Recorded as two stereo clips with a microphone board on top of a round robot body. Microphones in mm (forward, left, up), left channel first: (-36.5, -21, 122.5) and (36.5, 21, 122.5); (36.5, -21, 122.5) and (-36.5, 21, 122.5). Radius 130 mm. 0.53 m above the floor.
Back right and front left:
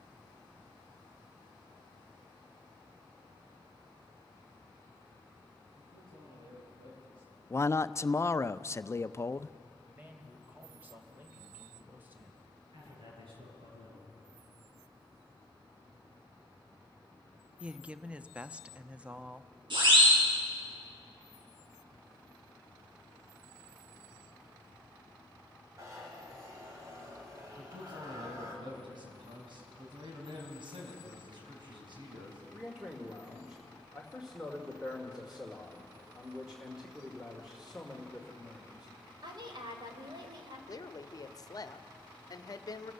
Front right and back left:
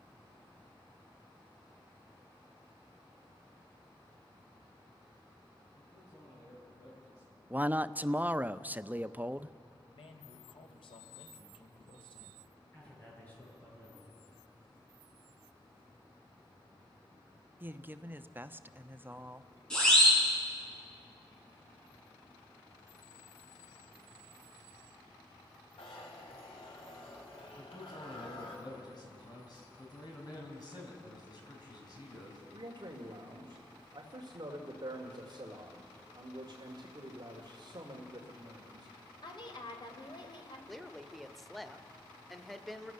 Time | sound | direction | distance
5.8 | a man speaking | 15° left | 9.5 m
7.5 | a man speaking | 155° right | 0.7 m
9.9 | a man speaking | 40° right | 2.5 m
12.7 | a man speaking | 45° left | 10 m
17.6 | a woman speaking | 100° left | 0.9 m
19.7 | a siren | 50° left | 7.5 m
25.8 | a zipper | 20° right | 3.5 m
27.6 | a man speaking | 10° left | 5.5 m
32.5 | a man speaking | 110° left | 2 m
39.2 | a woman speaking | straight ahead | 3 m
40.7 | a woman speaking | 120° right | 1.2 m